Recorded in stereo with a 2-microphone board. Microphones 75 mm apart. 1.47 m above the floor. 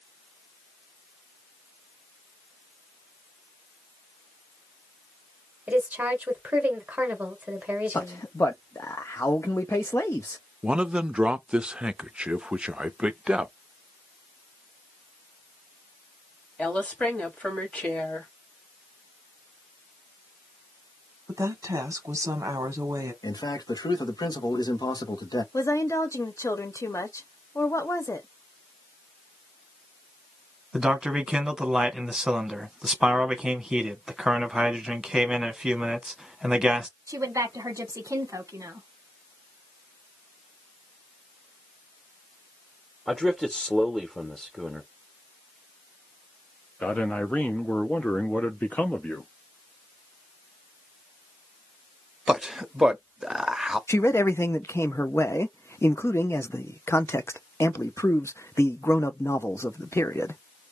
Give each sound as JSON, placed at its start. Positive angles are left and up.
{"t": 5.7, "sound": "a woman speaking", "side_deg": -20, "distance_m": 1.7}
{"t": 7.9, "sound": "a man speaking", "side_deg": 40, "distance_m": 0.8}
{"t": 10.6, "sound": "a man speaking", "side_deg": -15, "distance_m": 0.5}
{"t": 16.6, "sound": "a woman speaking", "side_deg": 15, "distance_m": 2.5}
{"t": 21.3, "sound": "a woman speaking", "side_deg": -45, "distance_m": 1.2}
{"t": 23.2, "sound": "a man speaking", "side_deg": 65, "distance_m": 1.1}
{"t": 25.5, "sound": "a woman speaking", "side_deg": 40, "distance_m": 0.9}
{"t": 30.7, "sound": "a man speaking", "side_deg": -10, "distance_m": 1.1}
{"t": 37.1, "sound": "a woman speaking", "side_deg": -45, "distance_m": 1.2}
{"t": 43.1, "sound": "a man speaking", "side_deg": 10, "distance_m": 0.9}
{"t": 46.8, "sound": "a man speaking", "side_deg": 20, "distance_m": 0.6}
{"t": 52.3, "sound": "a man speaking", "side_deg": -10, "distance_m": 0.7}
{"t": 53.9, "sound": "a man speaking", "side_deg": 35, "distance_m": 0.5}